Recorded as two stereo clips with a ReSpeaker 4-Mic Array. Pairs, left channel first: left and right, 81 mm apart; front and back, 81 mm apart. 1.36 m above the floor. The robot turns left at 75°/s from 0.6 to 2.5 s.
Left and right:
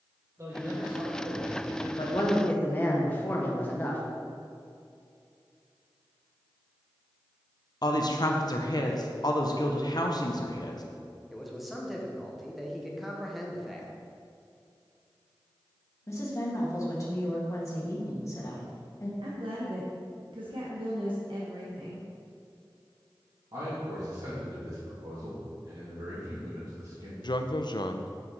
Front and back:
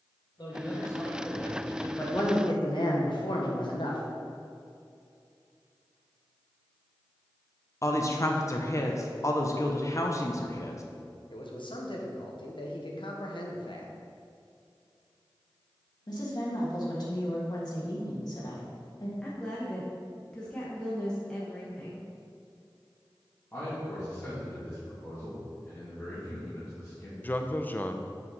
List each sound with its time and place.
0.4 s a man speaking: 35° right, 2.5 m; by 1.9 s 130° right, 2.5 m
2.0 s a man speaking: 65° left, 1.2 m; by 4.0 s 25° left, 1.2 m
7.8 s a woman speaking: 55° left, 0.7 m
11.3 s a man speaking: straight ahead, 1.1 m
16.1 s a woman speaking: 40° left, 1.5 m
19.2 s a woman speaking: 80° right, 1.1 m
23.5 s a man speaking: 70° right, 2.5 m
27.2 s a man speaking: 70° left, 0.5 m